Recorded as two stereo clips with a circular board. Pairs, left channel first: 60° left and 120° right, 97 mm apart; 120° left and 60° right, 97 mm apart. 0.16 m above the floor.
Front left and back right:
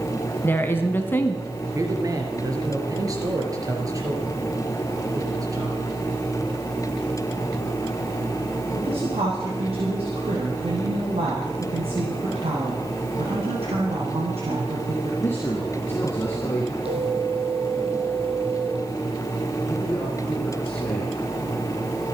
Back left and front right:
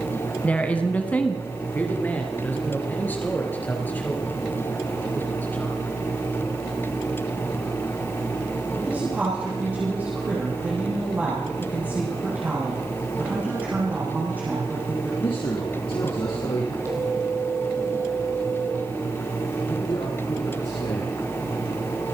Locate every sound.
0.4 s a woman speaking: 75° left, 1.2 m
1.7 s a man speaking: 170° right, 3.5 m
8.7 s a woman speaking: 130° right, 6 m
15.2 s a man speaking: 125° left, 3.5 m
16.9 s a phone ringing: 120° right, 4 m
19.7 s a man speaking: 140° left, 5 m